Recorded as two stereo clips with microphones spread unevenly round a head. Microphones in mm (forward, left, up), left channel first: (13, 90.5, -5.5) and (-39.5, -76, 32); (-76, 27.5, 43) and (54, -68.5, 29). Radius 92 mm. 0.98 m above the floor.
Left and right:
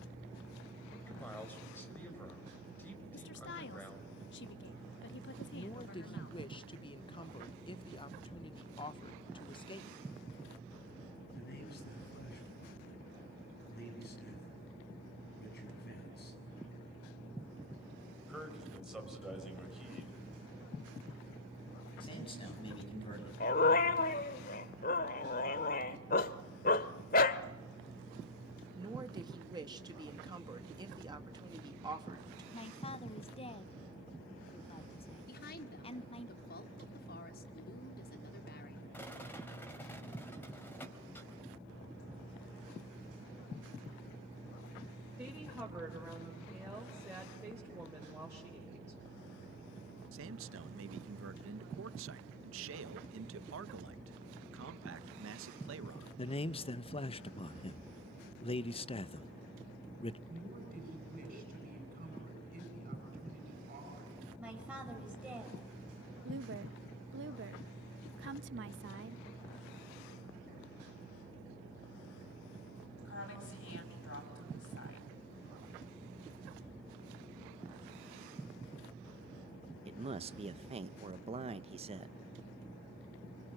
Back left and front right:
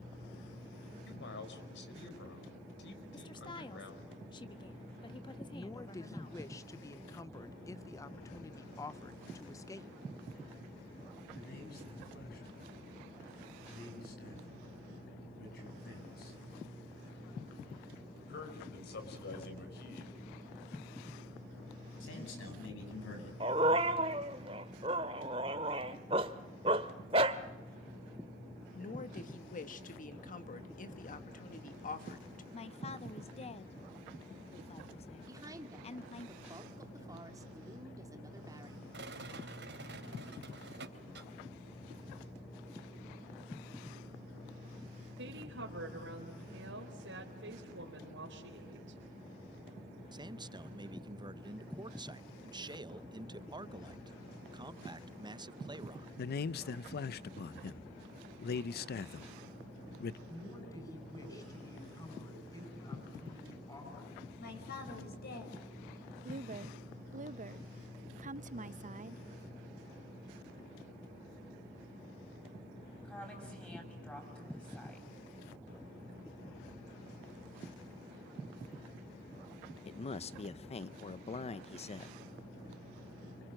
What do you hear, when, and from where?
1.1 s a man speaking: 155° left, 5 m
3.1 s a woman speaking: 80° left, 1.4 m
5.5 s a woman speaking: 75° left, 0.9 m
11.3 s a man speaking: 105° left, 7 m
18.2 s a man speaking: 165° left, 6 m
22.0 s a man speaking: 135° left, 9 m
23.4 s a dog barking: 25° left, 1.0 m
28.8 s a woman speaking: straight behind, 2.0 m
32.5 s a man speaking: 100° left, 1.1 m
35.3 s a woman speaking: 35° left, 2.0 m
38.9 s a rattle: 10° right, 3.5 m
45.2 s a woman speaking: 30° right, 3.5 m
50.1 s a man speaking: 95° right, 0.8 m
56.2 s a man speaking: 120° left, 0.6 m
60.3 s a woman speaking: 150° right, 9.5 m
64.4 s a man speaking: 170° left, 6 m
66.2 s a woman speaking: 75° right, 0.7 m
73.0 s a woman speaking: 60° left, 7 m
79.8 s a man speaking: 170° right, 0.8 m